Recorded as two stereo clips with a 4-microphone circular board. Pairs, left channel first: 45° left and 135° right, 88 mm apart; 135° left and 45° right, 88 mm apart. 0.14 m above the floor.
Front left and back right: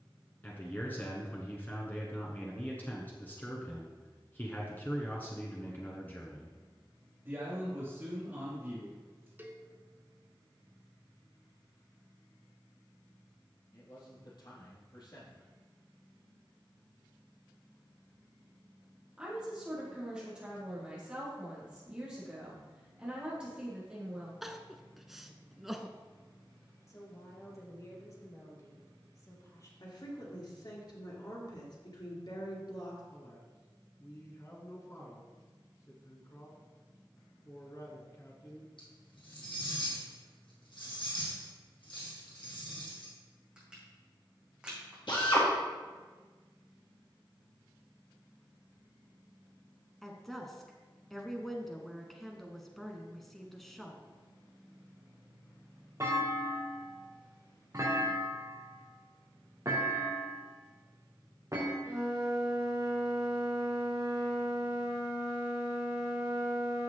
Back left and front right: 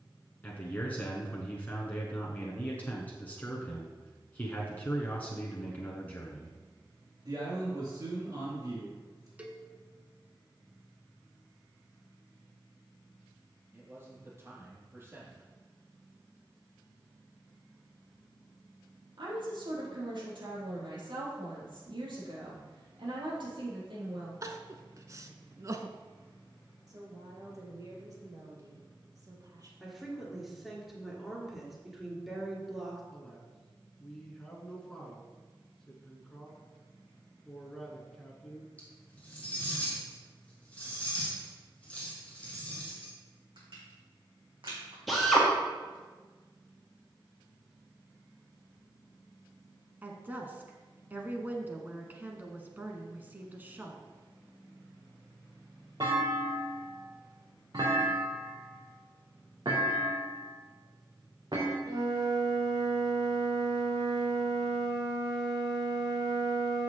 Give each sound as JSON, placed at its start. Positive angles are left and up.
{"t": 0.4, "sound": "a man speaking", "azimuth_deg": 90, "distance_m": 1.2}
{"t": 7.2, "sound": "a man speaking", "azimuth_deg": -75, "distance_m": 2.5}
{"t": 9.4, "sound": "a cowbell", "azimuth_deg": -100, "distance_m": 1.1}
{"t": 13.7, "sound": "a man speaking", "azimuth_deg": 15, "distance_m": 3.5}
{"t": 19.2, "sound": "a woman speaking", "azimuth_deg": -55, "distance_m": 3.5}
{"t": 24.4, "sound": "crying", "azimuth_deg": -50, "distance_m": 0.7}
{"t": 26.9, "sound": "a woman speaking", "azimuth_deg": -5, "distance_m": 3.0}
{"t": 29.8, "sound": "a woman speaking", "azimuth_deg": 45, "distance_m": 2.5}
{"t": 33.1, "sound": "a man speaking", "azimuth_deg": 55, "distance_m": 1.7}
{"t": 38.8, "sound": "cutlery clinking", "azimuth_deg": 60, "distance_m": 3.0}
{"t": 43.6, "sound": "crushing", "azimuth_deg": -55, "distance_m": 3.5}
{"t": 45.1, "sound": "a drill", "azimuth_deg": 45, "distance_m": 3.0}
{"t": 50.0, "sound": "a woman speaking", "azimuth_deg": -40, "distance_m": 1.1}
{"t": 56.0, "sound": "a clunk", "azimuth_deg": -80, "distance_m": 3.0}
{"t": 61.9, "sound": "a flute", "azimuth_deg": -70, "distance_m": 4.0}